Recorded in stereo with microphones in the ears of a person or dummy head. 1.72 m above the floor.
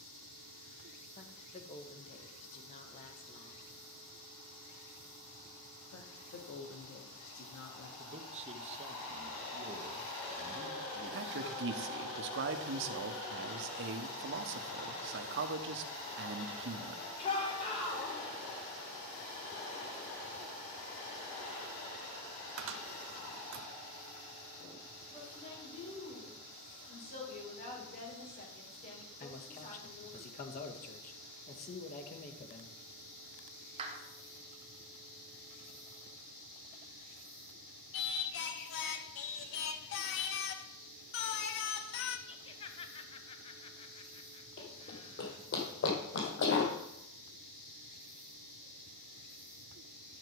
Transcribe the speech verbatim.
But the golden days did not last long. But the golden days did not last long. Patrick Deasy described himself as a philosopher, psychologist, and humorist. I must catch him as he comes out of church and see what I can make of him.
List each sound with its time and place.
1.1 s a woman speaking: 40° left (ahead or behind), 1.5 m
5.9 s a woman speaking: 85° left, 1.3 m
8.0 s a man speaking: 35° right (ahead or behind), 0.9 m
11.1 s a man speaking: 65° right (ahead or behind), 1.0 m
17.2 s a shout: 35° left (ahead or behind), 6 m
22.6 s a cupboard door: 65° right (ahead or behind), 0.8 m
25.1 s a woman speaking: 50° left (ahead or behind), 5.5 m
29.2 s a man speaking: 55° left (ahead or behind), 1.6 m
33.8 s a clap: 35° right (ahead or behind), 1.6 m
37.9 s singing: 65° left (ahead or behind), 0.9 m
42.3 s laughter: 30° left (ahead or behind), 1.1 m
44.6 s running footsteps: 55° left (ahead or behind), 2.5 m